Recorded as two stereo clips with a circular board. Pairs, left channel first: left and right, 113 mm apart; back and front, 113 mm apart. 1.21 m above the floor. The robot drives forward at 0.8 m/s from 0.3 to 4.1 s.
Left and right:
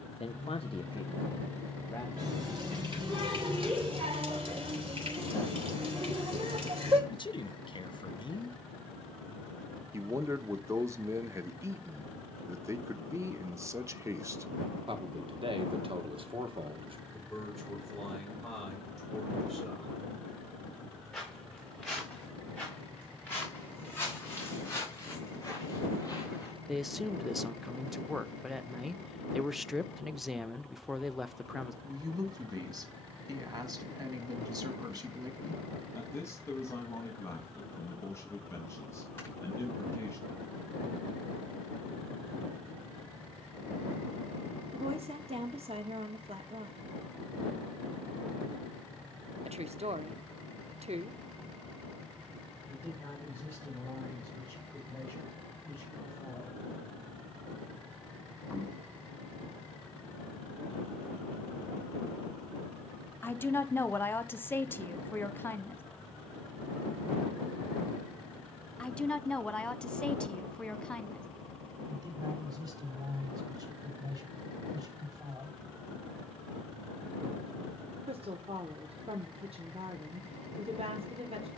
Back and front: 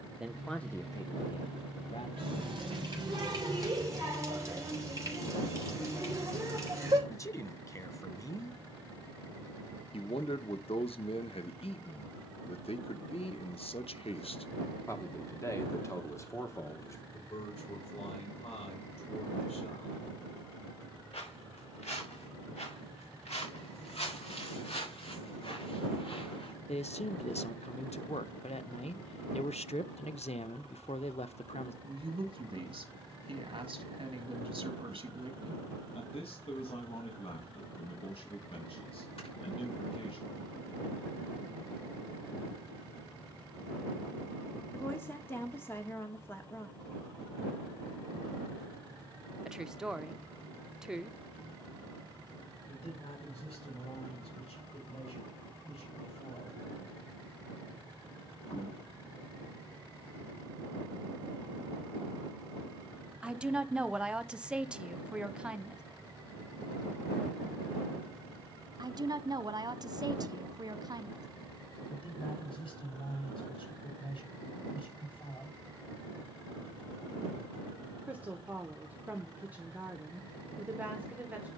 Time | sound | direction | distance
0.2 | a man speaking | 80° left | 0.7 m
2.2 | a running tap | 40° right | 4 m
7.1 | a man speaking | 125° left | 0.7 m
9.9 | a man speaking | 155° right | 0.9 m
14.9 | a man speaking | 120° right | 1.5 m
17.1 | a man speaking | 175° left | 4.5 m
21.1 | footsteps | 175° left | 6.5 m
26.7 | a man speaking | straight behind | 0.6 m
31.8 | a woman speaking | 35° right | 1.8 m
36.0 | a man speaking | 155° left | 2 m
39.2 | snoring | 160° left | 5.5 m
44.7 | a woman speaking | 110° right | 1.9 m
49.5 | a woman speaking | 85° right | 0.6 m
52.7 | a man speaking | 165° left | 4.5 m
58.5 | knocking | 175° right | 4.5 m
63.2 | a woman speaking | 65° left | 0.6 m
68.8 | a woman speaking | 15° left | 0.6 m
71.9 | a man speaking | 145° right | 3.5 m
78.1 | a woman speaking | 75° right | 1.1 m